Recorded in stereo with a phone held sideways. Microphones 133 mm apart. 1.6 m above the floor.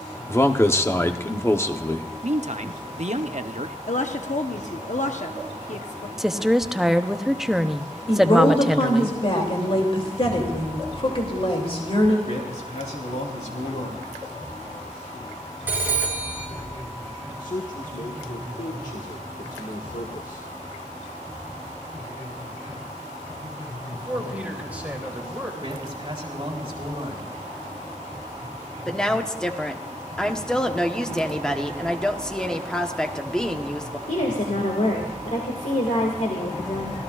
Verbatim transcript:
Vanka sighed convulsively. Meantime, the young editor... Elisha told me to. Elisha, he explained. Sister is tired with her journey, he said Mama tenderly. He rolled upon his back and lay pathetically with crooked legs, yearning... Yeah, it's passing along this moor. Before Peter could say another word, it was passing along his moor. But now it's different. I'm still of no use to anybody, and I don't see any prospect of being useful. Peter said not a word, but I could see his eyes heavy with regret.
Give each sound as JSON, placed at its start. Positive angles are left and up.
{"t": 0.3, "sound": "a man speaking", "side_deg": 20, "distance_m": 1.0}
{"t": 2.2, "sound": "a man speaking", "side_deg": -60, "distance_m": 0.8}
{"t": 3.9, "sound": "a woman speaking", "side_deg": 65, "distance_m": 1.0}
{"t": 6.2, "sound": "a woman speaking", "side_deg": 0, "distance_m": 0.8}
{"t": 8.1, "sound": "a woman speaking", "side_deg": 45, "distance_m": 3.0}
{"t": 12.3, "sound": "a man speaking", "side_deg": 65, "distance_m": 4.0}
{"t": 15.7, "sound": "a phone ringing", "side_deg": -15, "distance_m": 2.5}
{"t": 17.4, "sound": "a man speaking", "side_deg": 80, "distance_m": 1.7}
{"t": 23.9, "sound": "a man speaking", "side_deg": -10, "distance_m": 3.0}
{"t": 25.6, "sound": "a man speaking", "side_deg": -40, "distance_m": 4.0}
{"t": 28.9, "sound": "a woman speaking", "side_deg": 5, "distance_m": 1.1}
{"t": 34.1, "sound": "a woman speaking", "side_deg": 75, "distance_m": 2.0}